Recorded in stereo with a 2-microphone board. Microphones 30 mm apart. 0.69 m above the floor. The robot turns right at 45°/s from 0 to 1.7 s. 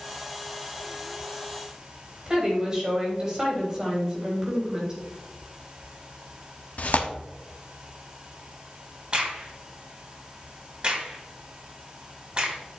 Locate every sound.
2.3 s a woman speaking: 25° right (ahead or behind), 3.5 m
6.8 s tearing paper: 50° left (ahead or behind), 0.8 m
9.1 s a crack: 35° right (ahead or behind), 2.0 m